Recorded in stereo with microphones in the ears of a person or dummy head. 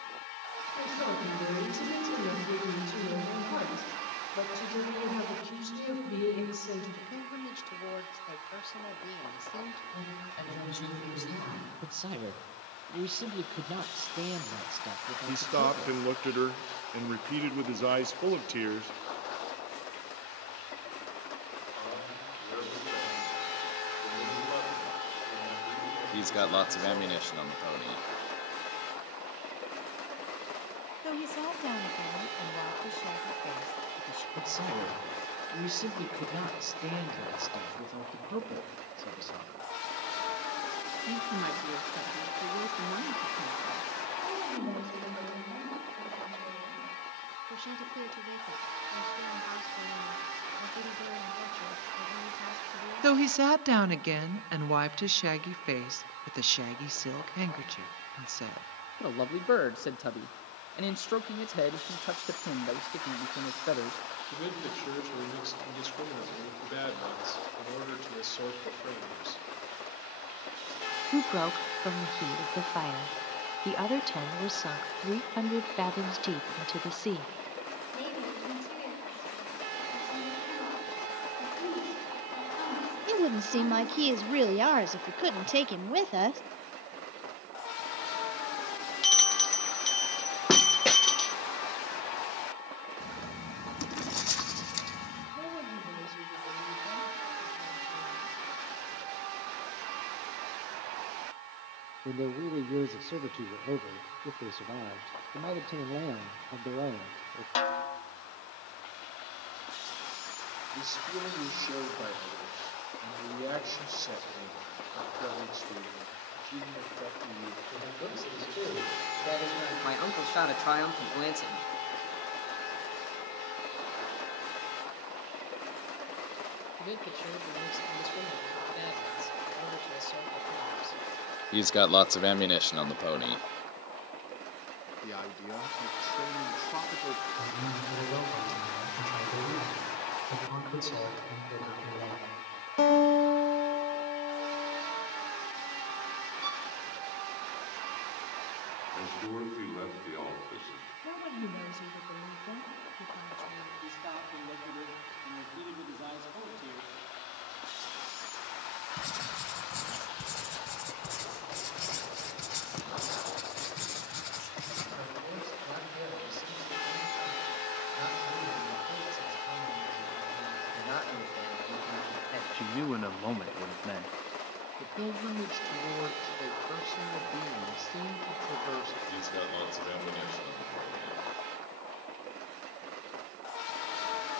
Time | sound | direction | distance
0.8 | a woman speaking | 85° left | 6.5 m
7.0 | a woman speaking | 55° left (ahead or behind) | 2 m
9.9 | a woman speaking | 80° left | 9 m
11.8 | a man speaking | 30° right (ahead or behind) | 1.3 m
15.3 | a man speaking | 55° right (ahead or behind) | 0.8 m
21.7 | a man speaking | 85° left | 7 m
26.1 | a man speaking | 70° left (ahead or behind) | 1.0 m
31.0 | a woman speaking | 35° left (ahead or behind) | 0.9 m
34.4 | a man speaking | 45° right (ahead or behind) | 3 m
41.1 | a woman speaking | 55° right (ahead or behind) | 1.4 m
44.2 | a woman speaking | 30° right (ahead or behind) | 8 m
47.5 | a woman speaking | 70° right (ahead or behind) | 1.4 m
53.0 | a woman speaking | 70° right (ahead or behind) | 0.7 m
59.0 | a man speaking | 80° left | 0.7 m
64.3 | a man speaking | 65° left (ahead or behind) | 3 m
71.1 | a woman speaking | 5° right (ahead or behind) | 0.6 m
77.9 | a woman speaking | 50° left (ahead or behind) | 8 m
83.1 | a woman speaking | 35° right (ahead or behind) | 0.5 m
89.0 | a bell | 5° left (ahead or behind) | 0.5 m
93.0 | writing | 80° left | 7 m
95.3 | a woman speaking | 20° right (ahead or behind) | 4 m
102.0 | a man speaking | 35° right (ahead or behind) | 0.7 m
107.5 | a snare drum | 45° left (ahead or behind) | 2.5 m
110.7 | a man speaking | 20° right (ahead or behind) | 3 m
117.7 | a man speaking | 30° left (ahead or behind) | 7 m
119.8 | a man speaking | 70° left (ahead or behind) | 1.9 m
126.8 | a man speaking | 50° left (ahead or behind) | 2.5 m
131.5 | a man speaking | 25° left (ahead or behind) | 0.5 m
135.0 | a man speaking | 20° left (ahead or behind) | 1.5 m
137.4 | a man speaking | 85° left | 6 m
142.8 | a guitar | 60° left (ahead or behind) | 3.5 m
146.4 | a violin | 50° right (ahead or behind) | 5 m
148.9 | a man speaking | 20° left (ahead or behind) | 5 m
151.0 | a woman speaking | 70° left (ahead or behind) | 2.5 m
153.8 | a man speaking | 40° right (ahead or behind) | 4.5 m
159.0 | writing | 75° left (ahead or behind) | 4.5 m
165.0 | a man speaking | 50° right (ahead or behind) | 5.5 m
170.6 | a man speaking | 40° left (ahead or behind) | 3.5 m
172.5 | a man speaking | centre (ahead or behind) | 0.5 m
174.8 | a woman speaking | 20° right (ahead or behind) | 2.0 m
179.1 | a man speaking | 80° left | 5.5 m